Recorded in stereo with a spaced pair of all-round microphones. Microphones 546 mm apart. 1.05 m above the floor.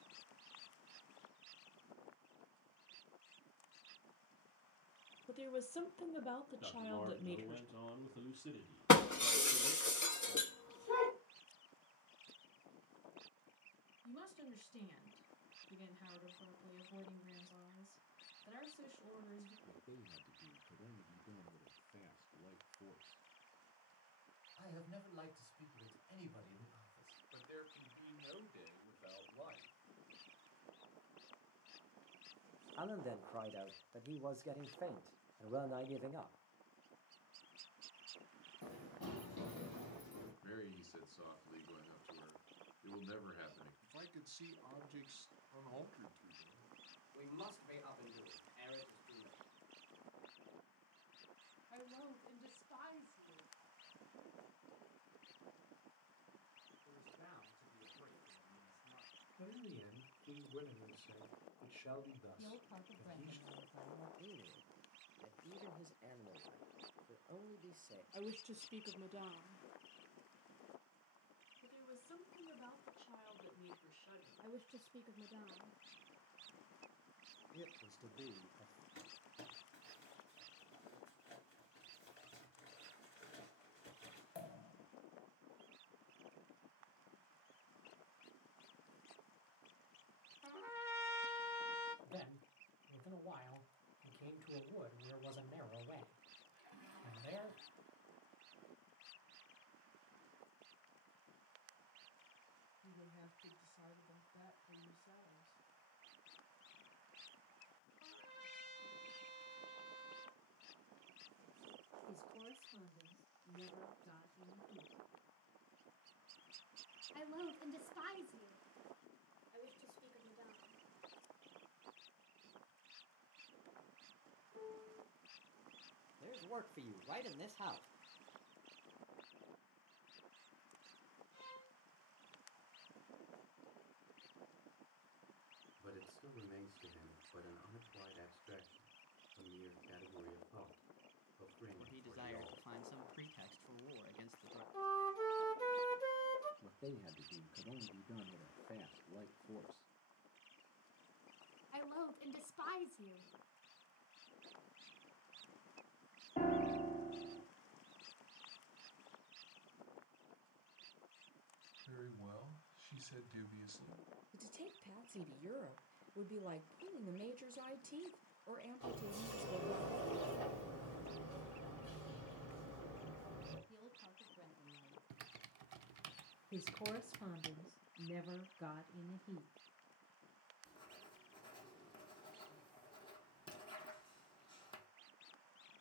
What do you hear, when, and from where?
5.3 s a woman speaking: 10° left (ahead or behind), 0.7 m
6.6 s a man speaking: 10° left (ahead or behind), 2 m
8.9 s breaking glass: 30° left (ahead or behind), 0.8 m
14.0 s a woman speaking: 70° left (ahead or behind), 1.7 m
19.6 s a man speaking: 15° left (ahead or behind), 0.6 m
24.6 s a man speaking: 45° left (ahead or behind), 3 m
27.3 s a man speaking: 75° left (ahead or behind), 1.3 m
32.8 s a man speaking: 5° right (ahead or behind), 0.7 m
38.6 s running footsteps: 35° left (ahead or behind), 1.2 m
40.4 s a man speaking: 25° left (ahead or behind), 1.0 m
43.8 s a man speaking: 45° right (ahead or behind), 0.7 m
47.1 s a man speaking: 30° left (ahead or behind), 2.5 m
51.7 s a woman speaking: 55° left (ahead or behind), 1.7 m
56.9 s a man speaking: 25° left (ahead or behind), 1.9 m
59.4 s a man speaking: 25° left (ahead or behind), 1.7 m
62.4 s a woman speaking: 50° left (ahead or behind), 0.6 m
64.2 s a man speaking: 15° right (ahead or behind), 0.5 m
68.1 s a woman speaking: 10° right (ahead or behind), 0.6 m
71.6 s a woman speaking: 40° left (ahead or behind), 2 m
74.4 s a woman speaking: 5° right (ahead or behind), 0.5 m
77.5 s a man speaking: 5° left (ahead or behind), 0.5 m
79.0 s crumpling: 45° left (ahead or behind), 3 m
84.3 s a pop: 50° left (ahead or behind), 0.6 m
90.4 s a trumpet: 5° right (ahead or behind), 0.9 m
92.0 s a man speaking: 65° left (ahead or behind), 1.3 m
96.5 s a splash: 45° left (ahead or behind), 3 m
102.8 s a woman speaking: 70° left (ahead or behind), 1.2 m
108.0 s a trumpet: 60° left (ahead or behind), 1.4 m
112.1 s a woman speaking: 10° left (ahead or behind), 2.5 m
117.1 s a woman speaking: centre (ahead or behind), 1.5 m
119.5 s a woman speaking: 50° left (ahead or behind), 2.5 m
124.5 s a piano: 20° right (ahead or behind), 1.0 m
126.2 s a man speaking: 10° right (ahead or behind), 0.6 m
131.3 s a violin: 55° left (ahead or behind), 1.2 m
135.8 s a man speaking: 20° left (ahead or behind), 3 m
141.8 s a man speaking: 40° left (ahead or behind), 0.5 m
144.7 s a flute: 5° left (ahead or behind), 1.1 m
146.6 s a man speaking: 5° left (ahead or behind), 0.6 m
151.7 s a woman speaking: 30° left (ahead or behind), 0.5 m
156.4 s a piano: 15° left (ahead or behind), 0.6 m
161.9 s a man speaking: 45° right (ahead or behind), 1.1 m
164.3 s a woman speaking: 15° right (ahead or behind), 0.6 m
168.8 s a sliding door: 30° left (ahead or behind), 2.5 m
173.7 s a woman speaking: centre (ahead or behind), 1.4 m
175.1 s typing on a keyboard: 80° right, 0.5 m
176.5 s a woman speaking: centre (ahead or behind), 0.8 m
180.7 s writing: 10° left (ahead or behind), 0.9 m